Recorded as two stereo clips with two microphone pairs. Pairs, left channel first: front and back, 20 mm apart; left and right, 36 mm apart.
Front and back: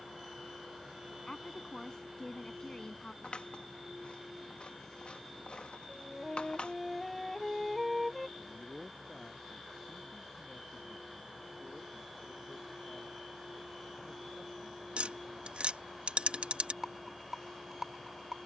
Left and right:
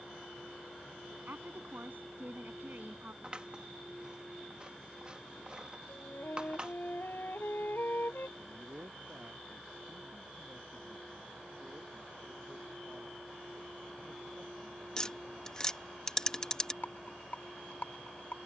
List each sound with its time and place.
1.3 s a woman speaking: 60° right
3.2 s scissors: 25° right
5.9 s a flute: 85° left
8.4 s a man speaking: 85° right
15.0 s tapping: 160° left
16.8 s a rattle: 115° left